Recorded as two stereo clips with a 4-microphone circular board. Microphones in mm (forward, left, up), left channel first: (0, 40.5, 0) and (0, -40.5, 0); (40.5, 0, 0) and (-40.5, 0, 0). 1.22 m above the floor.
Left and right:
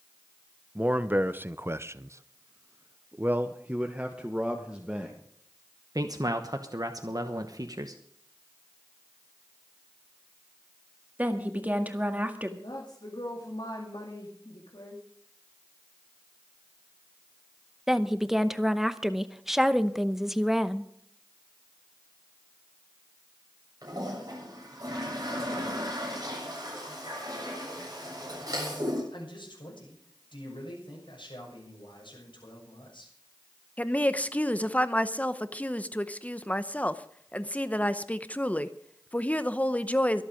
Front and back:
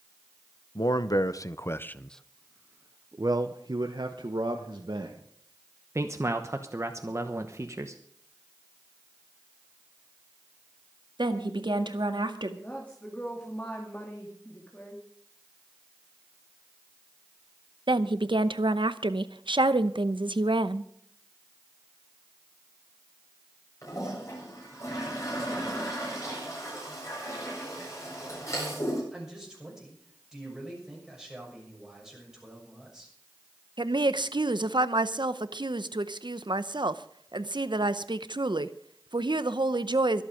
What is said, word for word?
More embarrassing questions. Well, he would have to rob his bank. Faint smile touched the rat's malevolent features. Then he began to run after me. That's the girl for my money, he declared. Then he began to run after me, shouting things as he ran. I'm just twenty. Do you really think I shall be wiser in twelve months? Can me excuse if I myself accuse to excuse myself, and see that I speak truly? For here the holy joy is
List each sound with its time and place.
0.8 s a man speaking: 20° right, 1.0 m; by 5.2 s 170° right, 1.7 m
6.0 s a man speaking: 130° right, 1.0 m
11.2 s a woman speaking: 160° right, 1.7 m
12.6 s a woman speaking: 70° left, 2.5 m
17.9 s a woman speaking: 175° right, 0.8 m
23.8 s a toilet flushing: 50° right, 7.5 m
29.1 s a man speaking: 95° left, 6.5 m
33.8 s a woman speaking: 160° left, 0.8 m